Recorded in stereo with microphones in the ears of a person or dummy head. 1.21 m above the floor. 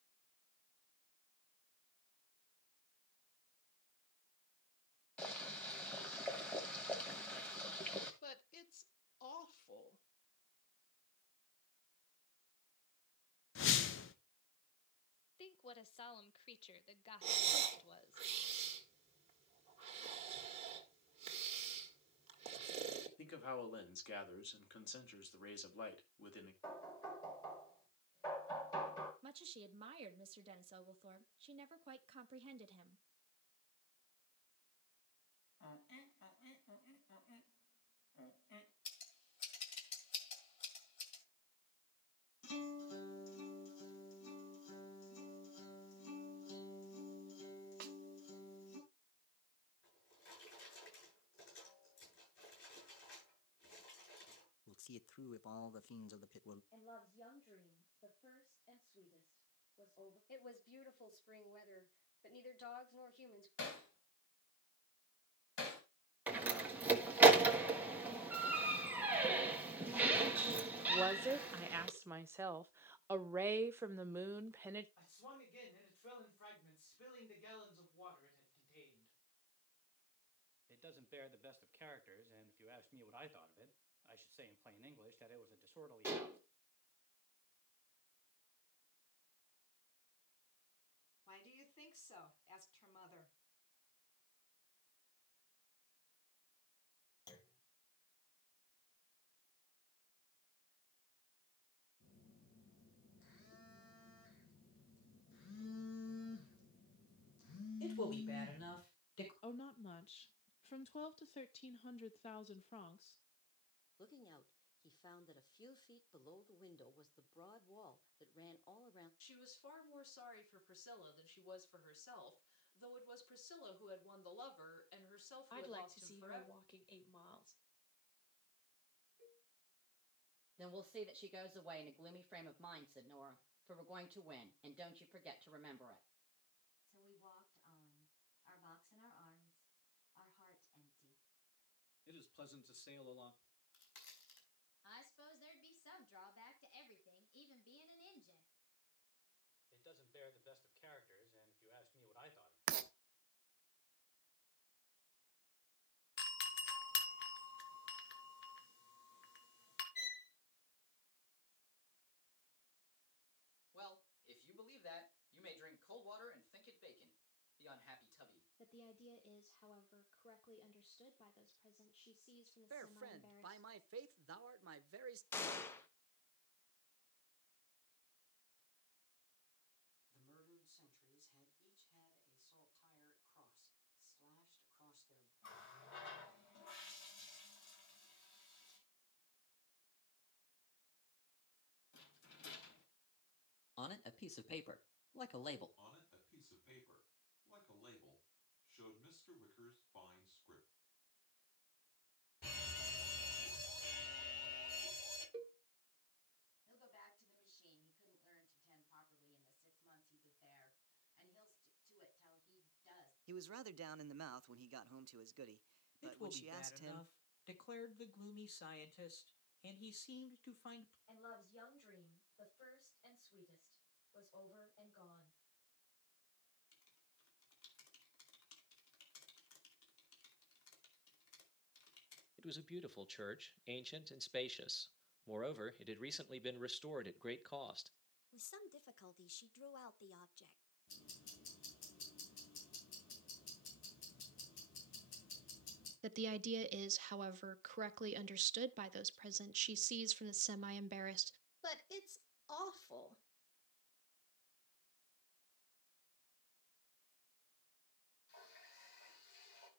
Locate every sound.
5.2 s boiling: 5° left (ahead or behind), 1.6 m
8.2 s a woman speaking: 50° left (ahead or behind), 1.4 m
13.6 s a whoosh: 60° left (ahead or behind), 0.8 m
15.4 s a woman speaking: 30° left (ahead or behind), 0.8 m
17.2 s breathing: 35° right (ahead or behind), 2.0 m
23.2 s a man speaking: 60° left (ahead or behind), 2 m
26.6 s knocking: 25° left (ahead or behind), 4 m
29.2 s a woman speaking: 30° right (ahead or behind), 0.7 m
35.6 s a squeak: 60° left (ahead or behind), 1.8 m
38.9 s scissors: 35° left (ahead or behind), 1.9 m
42.4 s a guitar: 80° left, 4.5 m
47.8 s a snare drum: 50° right (ahead or behind), 0.9 m
49.8 s a drawer: 70° left (ahead or behind), 9.5 m
54.7 s a man speaking: 70° left (ahead or behind), 0.6 m
56.7 s a woman speaking: 30° left (ahead or behind), 4 m
60.3 s a woman speaking: 50° left (ahead or behind), 2.5 m
63.6 s hammering: 65° left (ahead or behind), 3 m
66.3 s a door slam: 10° right (ahead or behind), 1.4 m
70.9 s a woman speaking: 15° right (ahead or behind), 0.6 m
75.0 s a man speaking: 60° left (ahead or behind), 5 m
80.7 s a man speaking: 15° right (ahead or behind), 1.3 m
86.0 s dishes clattering: 10° right (ahead or behind), 2 m
91.3 s a woman speaking: 35° left (ahead or behind), 3 m
97.3 s a clunk: 20° left (ahead or behind), 1.1 m
102.0 s a phone buzzing: 75° left (ahead or behind), 4.5 m
107.8 s a man speaking: 80° left, 4.5 m
109.4 s a woman speaking: 30° left (ahead or behind), 0.5 m
114.0 s a woman speaking: 20° left (ahead or behind), 1.1 m
119.2 s a woman speaking: 80° left, 3 m
125.5 s a woman speaking: 25° left (ahead or behind), 1.5 m
129.2 s a cowbell: 60° left (ahead or behind), 5 m
130.6 s a woman speaking: 10° right (ahead or behind), 1.2 m
136.9 s a woman speaking: 50° left (ahead or behind), 9.5 m
142.1 s a man speaking: 55° left (ahead or behind), 1.8 m
143.4 s a crack: 65° left (ahead or behind), 3 m
144.8 s a woman speaking: 85° left, 1.9 m
149.7 s a man speaking: 20° left (ahead or behind), 3.5 m
152.7 s writing: 45° right (ahead or behind), 0.5 m
156.2 s a doorbell: 50° left (ahead or behind), 1.4 m
159.9 s a violin: 35° left (ahead or behind), 2 m
163.7 s a man speaking: 80° left, 4.5 m
168.6 s a woman speaking: 35° left (ahead or behind), 1.3 m
172.7 s a man speaking: 70° right (ahead or behind), 0.8 m
175.3 s a gunshot: 15° left (ahead or behind), 0.7 m
180.1 s a man speaking: 60° left (ahead or behind), 8.5 m
185.4 s a running tap: 60° left (ahead or behind), 4 m
191.9 s a rattle: 65° left (ahead or behind), 4 m
193.8 s a man speaking: 35° left (ahead or behind), 0.9 m
195.8 s a man speaking: 65° left (ahead or behind), 4.5 m
202.4 s an alarm: 60° left (ahead or behind), 9 m
205.3 s a cowbell: 30° right (ahead or behind), 1.0 m
206.7 s a woman speaking: 45° left (ahead or behind), 9 m
213.3 s a man speaking: 90° right, 0.5 m
216.0 s a man speaking: 55° left (ahead or behind), 1.5 m
221.1 s a woman speaking: 55° left (ahead or behind), 8 m
226.7 s writing: 85° left, 2.5 m
232.4 s a man speaking: centre (ahead or behind), 0.8 m
238.3 s a woman speaking: 85° left, 0.8 m
240.9 s ticking: 65° left (ahead or behind), 5.5 m
246.0 s a woman speaking: 45° right (ahead or behind), 0.7 m
251.6 s a woman speaking: 20° left (ahead or behind), 1.4 m
258.3 s a running tap: 65° left (ahead or behind), 3.5 m